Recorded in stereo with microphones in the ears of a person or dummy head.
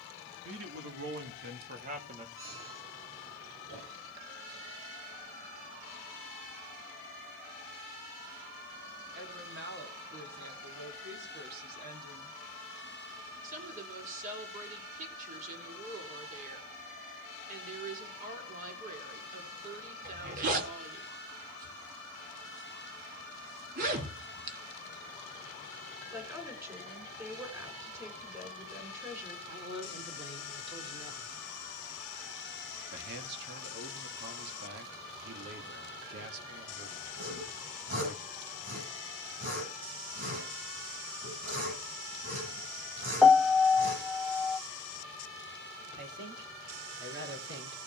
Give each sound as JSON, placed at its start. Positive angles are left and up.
{"t": 0.4, "sound": "a man speaking", "side_deg": -75, "distance_m": 2.0}
{"t": 2.4, "sound": "a squeak", "side_deg": -70, "distance_m": 5.5}
{"t": 3.7, "sound": "a whoosh", "side_deg": -55, "distance_m": 9.0}
{"t": 9.2, "sound": "a woman speaking", "side_deg": -55, "distance_m": 2.5}
{"t": 13.4, "sound": "a woman speaking", "side_deg": -50, "distance_m": 3.5}
{"t": 20.0, "sound": "a zipper", "side_deg": -50, "distance_m": 2.0}
{"t": 26.1, "sound": "a woman speaking", "side_deg": -15, "distance_m": 4.5}
{"t": 29.5, "sound": "a man speaking", "side_deg": -25, "distance_m": 3.0}
{"t": 32.9, "sound": "a man speaking", "side_deg": -65, "distance_m": 1.9}
{"t": 37.2, "sound": "sawing", "side_deg": -45, "distance_m": 9.5}
{"t": 43.2, "sound": "a piano", "side_deg": 0, "distance_m": 0.5}
{"t": 46.0, "sound": "a man speaking", "side_deg": -70, "distance_m": 4.5}